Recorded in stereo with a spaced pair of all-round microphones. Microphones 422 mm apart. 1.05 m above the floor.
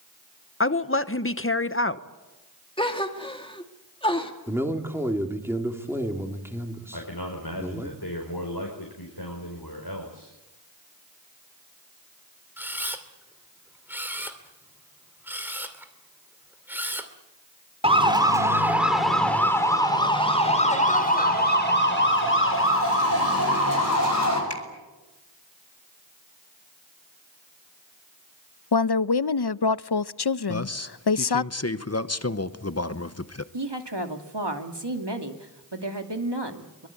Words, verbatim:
I won't let him be carried out. The melancholia began to flame on the canvas. I cannot imagine the that they are more likely to be found anywhere else. When their women have brought forth children, Thus, they he came safe without stumble to the bottom of the pit. He had traveled far and seen many, but there had been none.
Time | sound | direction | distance
0.6 | a woman speaking | 30° left (ahead or behind) | 0.9 m
2.8 | a gasp | 10° left (ahead or behind) | 2 m
4.5 | a man speaking | 5° right (ahead or behind) | 3 m
6.9 | a man speaking | 55° left (ahead or behind) | 4.5 m
12.6 | a camera shutter | 5° right (ahead or behind) | 2.5 m
17.8 | a siren | 15° right (ahead or behind) | 3.5 m
24.5 | a finger snap | 70° left (ahead or behind) | 4 m
28.7 | a woman speaking | 65° left (ahead or behind) | 0.6 m
30.5 | a man speaking | 35° left (ahead or behind) | 0.9 m
33.5 | a woman speaking | 70° right (ahead or behind) | 2.5 m